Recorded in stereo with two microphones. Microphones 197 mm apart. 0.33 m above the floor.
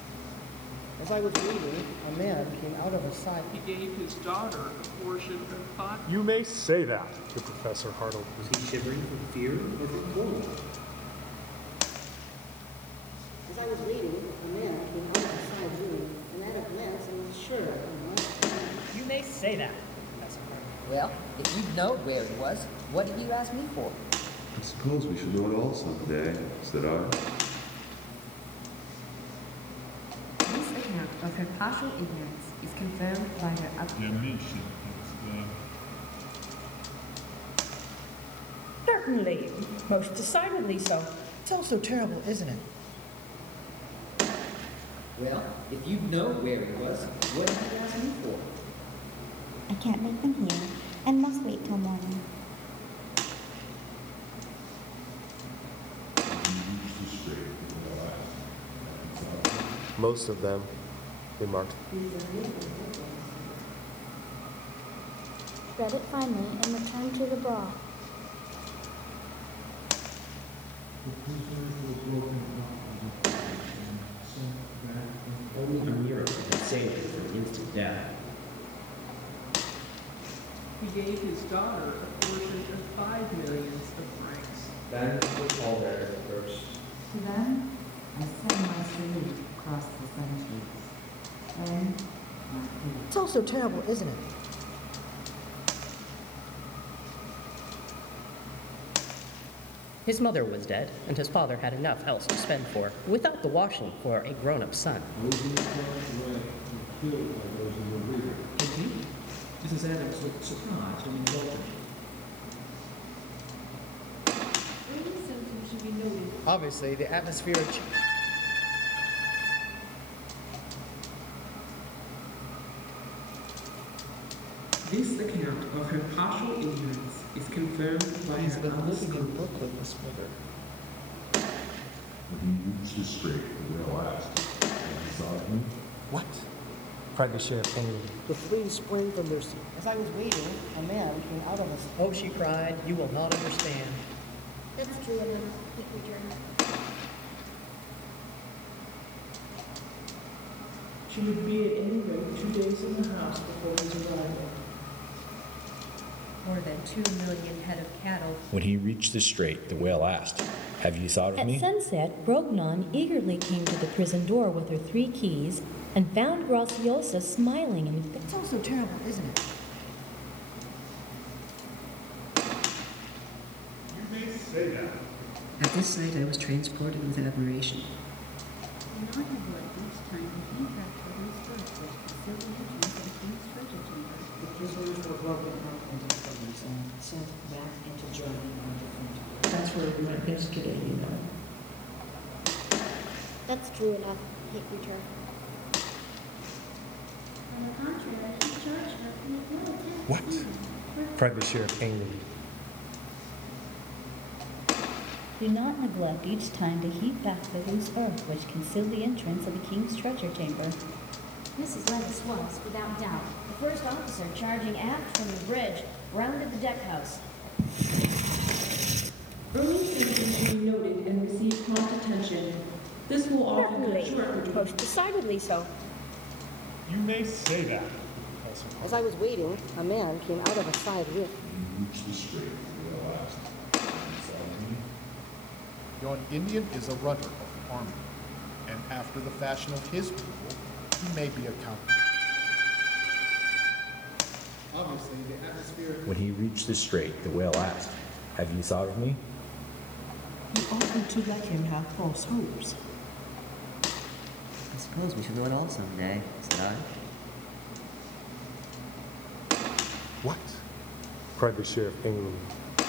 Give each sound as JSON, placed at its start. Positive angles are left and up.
{"t": 1.0, "sound": "a man speaking", "side_deg": 35, "distance_m": 1.7}
{"t": 3.5, "sound": "a woman speaking", "side_deg": -5, "distance_m": 3.5}
{"t": 6.1, "sound": "a man speaking", "side_deg": -20, "distance_m": 0.9}
{"t": 8.4, "sound": "a man speaking", "side_deg": -60, "distance_m": 7.0}
{"t": 13.5, "sound": "a man speaking", "side_deg": 35, "distance_m": 6.0}
{"t": 18.9, "sound": "a man speaking", "side_deg": 45, "distance_m": 2.0}
{"t": 20.9, "sound": "a man speaking", "side_deg": 25, "distance_m": 2.0}
{"t": 24.5, "sound": "a man speaking", "side_deg": 65, "distance_m": 4.5}
{"t": 30.5, "sound": "a woman speaking", "side_deg": 15, "distance_m": 5.0}
{"t": 34.0, "sound": "a man speaking", "side_deg": 50, "distance_m": 8.0}
{"t": 38.9, "sound": "a woman speaking", "side_deg": 40, "distance_m": 2.0}
{"t": 41.5, "sound": "a man speaking", "side_deg": -45, "distance_m": 1.7}
{"t": 45.2, "sound": "a man speaking", "side_deg": -40, "distance_m": 5.0}
{"t": 49.7, "sound": "a woman speaking", "side_deg": -35, "distance_m": 2.5}
{"t": 56.3, "sound": "a man speaking", "side_deg": -80, "distance_m": 6.5}
{"t": 60.0, "sound": "a man speaking", "side_deg": -20, "distance_m": 1.2}
{"t": 61.9, "sound": "a woman speaking", "side_deg": -20, "distance_m": 8.5}
{"t": 65.8, "sound": "a woman speaking", "side_deg": -20, "distance_m": 1.7}
{"t": 71.0, "sound": "a man speaking", "side_deg": -75, "distance_m": 5.5}
{"t": 75.5, "sound": "a man speaking", "side_deg": -80, "distance_m": 8.5}
{"t": 80.8, "sound": "a woman speaking", "side_deg": 60, "distance_m": 2.5}
{"t": 84.9, "sound": "a man speaking", "side_deg": 0, "distance_m": 10.0}
{"t": 87.1, "sound": "a woman speaking", "side_deg": 20, "distance_m": 4.0}
{"t": 93.1, "sound": "a man speaking", "side_deg": 20, "distance_m": 1.6}
{"t": 100.1, "sound": "a woman speaking", "side_deg": 50, "distance_m": 1.3}
{"t": 105.2, "sound": "a man speaking", "side_deg": 35, "distance_m": 5.0}
{"t": 108.6, "sound": "a woman speaking", "side_deg": -70, "distance_m": 5.5}
{"t": 114.9, "sound": "a woman speaking", "side_deg": -45, "distance_m": 5.0}
{"t": 116.5, "sound": "a man speaking", "side_deg": 45, "distance_m": 1.3}
{"t": 117.9, "sound": "a violin", "side_deg": 75, "distance_m": 6.0}
{"t": 124.8, "sound": "a woman speaking", "side_deg": -75, "distance_m": 5.5}
{"t": 128.4, "sound": "a woman speaking", "side_deg": -30, "distance_m": 1.9}
{"t": 132.3, "sound": "a man speaking", "side_deg": 20, "distance_m": 4.0}
{"t": 136.1, "sound": "a man speaking", "side_deg": -25, "distance_m": 2.0}
{"t": 138.3, "sound": "a man speaking", "side_deg": 30, "distance_m": 1.0}
{"t": 139.8, "sound": "a man speaking", "side_deg": -35, "distance_m": 2.5}
{"t": 142.0, "sound": "a man speaking", "side_deg": 50, "distance_m": 2.0}
{"t": 144.8, "sound": "a woman speaking", "side_deg": 50, "distance_m": 7.5}
{"t": 151.1, "sound": "a woman speaking", "side_deg": -70, "distance_m": 10.0}
{"t": 156.4, "sound": "a woman speaking", "side_deg": 60, "distance_m": 2.5}
{"t": 158.5, "sound": "a man speaking", "side_deg": -40, "distance_m": 1.0}
{"t": 161.4, "sound": "a woman speaking", "side_deg": -35, "distance_m": 1.7}
{"t": 168.3, "sound": "a man speaking", "side_deg": 45, "distance_m": 3.0}
{"t": 173.9, "sound": "a man speaking", "side_deg": -80, "distance_m": 9.5}
{"t": 175.6, "sound": "a man speaking", "side_deg": -60, "distance_m": 3.0}
{"t": 178.9, "sound": "a woman speaking", "side_deg": 70, "distance_m": 5.0}
{"t": 184.4, "sound": "a man speaking", "side_deg": 35, "distance_m": 9.5}
{"t": 189.5, "sound": "a woman speaking", "side_deg": -45, "distance_m": 9.0}
{"t": 193.5, "sound": "a woman speaking", "side_deg": -35, "distance_m": 1.3}
{"t": 197.5, "sound": "a woman speaking", "side_deg": -85, "distance_m": 8.5}
{"t": 200.1, "sound": "a man speaking", "side_deg": -50, "distance_m": 1.4}
{"t": 205.4, "sound": "a woman speaking", "side_deg": -40, "distance_m": 2.0}
{"t": 211.6, "sound": "a woman speaking", "side_deg": 30, "distance_m": 4.5}
{"t": 213.5, "sound": "a woman speaking", "side_deg": 35, "distance_m": 2.0}
{"t": 217.6, "sound": "a sliding door", "side_deg": -35, "distance_m": 0.9}
{"t": 219.5, "sound": "a woman speaking", "side_deg": -80, "distance_m": 9.5}
{"t": 223.6, "sound": "a woman speaking", "side_deg": 35, "distance_m": 1.1}
{"t": 226.9, "sound": "a man speaking", "side_deg": -35, "distance_m": 2.5}
{"t": 228.8, "sound": "a man speaking", "side_deg": 30, "distance_m": 1.0}
{"t": 231.4, "sound": "a man speaking", "side_deg": -55, "distance_m": 9.5}
{"t": 236.0, "sound": "a man speaking", "side_deg": 0, "distance_m": 1.7}
{"t": 241.9, "sound": "a violin", "side_deg": -90, "distance_m": 7.5}
{"t": 244.7, "sound": "a man speaking", "side_deg": -65, "distance_m": 7.0}
{"t": 246.1, "sound": "a man speaking", "side_deg": 15, "distance_m": 1.3}
{"t": 250.5, "sound": "a woman speaking", "side_deg": 35, "distance_m": 3.0}
{"t": 254.7, "sound": "a man speaking", "side_deg": -55, "distance_m": 2.0}
{"t": 260.2, "sound": "a man speaking", "side_deg": 20, "distance_m": 1.0}